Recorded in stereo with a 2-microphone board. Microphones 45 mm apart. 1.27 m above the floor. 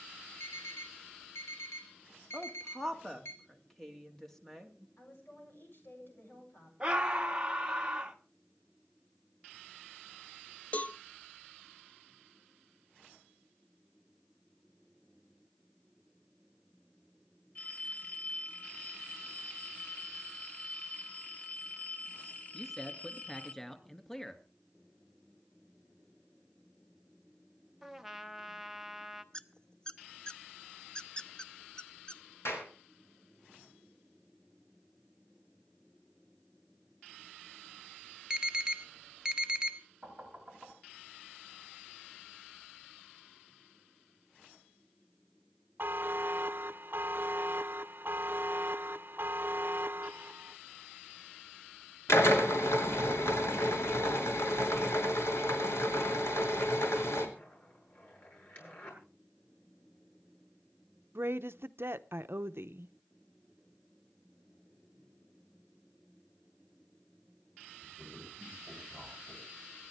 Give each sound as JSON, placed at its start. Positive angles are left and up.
{"t": 0.4, "sound": "an alarm", "side_deg": 85, "distance_m": 3.5}
{"t": 2.3, "sound": "a woman speaking", "side_deg": 10, "distance_m": 2.0}
{"t": 5.0, "sound": "a woman speaking", "side_deg": 50, "distance_m": 7.0}
{"t": 6.8, "sound": "a scream", "side_deg": -20, "distance_m": 1.9}
{"t": 10.7, "sound": "a cowbell", "side_deg": 35, "distance_m": 0.7}
{"t": 17.6, "sound": "a phone ringing", "side_deg": 35, "distance_m": 1.5}
{"t": 22.5, "sound": "a man speaking", "side_deg": 15, "distance_m": 2.5}
{"t": 27.8, "sound": "a trumpet", "side_deg": -5, "distance_m": 0.9}
{"t": 29.3, "sound": "a squeak", "side_deg": 20, "distance_m": 0.7}
{"t": 32.5, "sound": "a clap", "side_deg": 85, "distance_m": 6.5}
{"t": 38.3, "sound": "an alarm", "side_deg": -15, "distance_m": 1.2}
{"t": 40.0, "sound": "knocking", "side_deg": -5, "distance_m": 5.0}
{"t": 45.8, "sound": "a buzzer", "side_deg": -50, "distance_m": 0.6}
{"t": 52.1, "sound": "a drill", "side_deg": 90, "distance_m": 2.5}
{"t": 57.4, "sound": "a zipper", "side_deg": 50, "distance_m": 9.5}
{"t": 61.1, "sound": "a woman speaking", "side_deg": -60, "distance_m": 0.7}
{"t": 67.8, "sound": "a man speaking", "side_deg": 30, "distance_m": 7.5}